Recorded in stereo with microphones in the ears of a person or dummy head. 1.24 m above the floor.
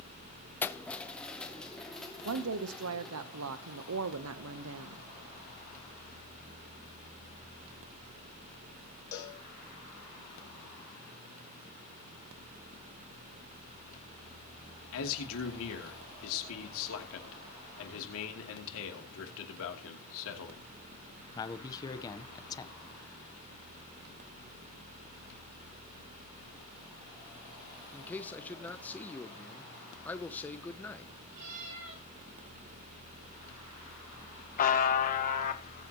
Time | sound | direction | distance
0.6 | keys jangling | 10° left (ahead or behind) | 0.7 m
2.2 | a woman speaking | 75° right (ahead or behind) | 0.8 m
9.1 | a cowbell | 55° left (ahead or behind) | 3 m
14.9 | a man speaking | 75° left (ahead or behind) | 2.5 m
21.4 | a man speaking | 15° left (ahead or behind) | 0.8 m
27.9 | a man speaking | 10° left (ahead or behind) | 0.7 m
31.3 | a cat meowing | 60° right (ahead or behind) | 9 m
34.6 | a buzzer | 40° left (ahead or behind) | 1.2 m